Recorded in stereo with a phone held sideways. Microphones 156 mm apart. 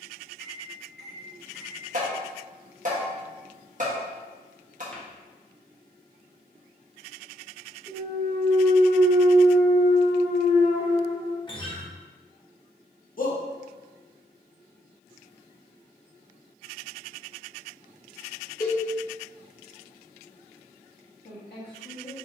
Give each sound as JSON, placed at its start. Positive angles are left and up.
{"t": 0.4, "sound": "a microwave", "side_deg": 80, "distance_m": 1.5}
{"t": 1.9, "sound": "tapping", "side_deg": -50, "distance_m": 1.4}
{"t": 4.9, "sound": "a cupboard door", "side_deg": 5, "distance_m": 0.8}
{"t": 7.9, "sound": "a clunk", "side_deg": -55, "distance_m": 1.8}
{"t": 11.5, "sound": "a guitar", "side_deg": 30, "distance_m": 1.1}
{"t": 13.2, "sound": "a shout", "side_deg": 55, "distance_m": 0.8}
{"t": 18.6, "sound": "a cowbell", "side_deg": 20, "distance_m": 1.7}
{"t": 21.2, "sound": "a woman speaking", "side_deg": 75, "distance_m": 1.8}